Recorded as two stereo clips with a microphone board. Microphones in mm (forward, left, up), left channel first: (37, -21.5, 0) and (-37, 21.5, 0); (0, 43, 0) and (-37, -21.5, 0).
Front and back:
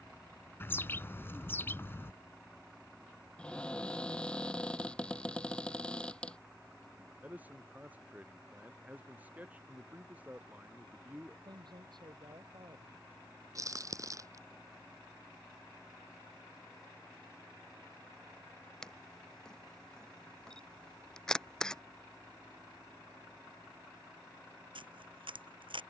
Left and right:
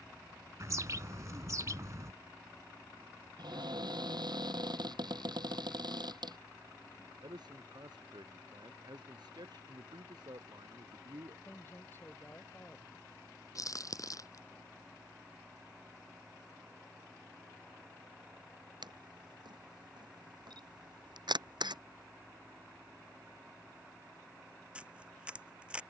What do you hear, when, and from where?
0.6 s a bird: 90° right
3.4 s a cupboard door: 105° right
7.0 s a man speaking: 140° right
11.4 s a man speaking: 120° left
13.6 s a crack: 100° left
18.8 s a camera shutter: 110° right
24.8 s a camera shutter: 165° left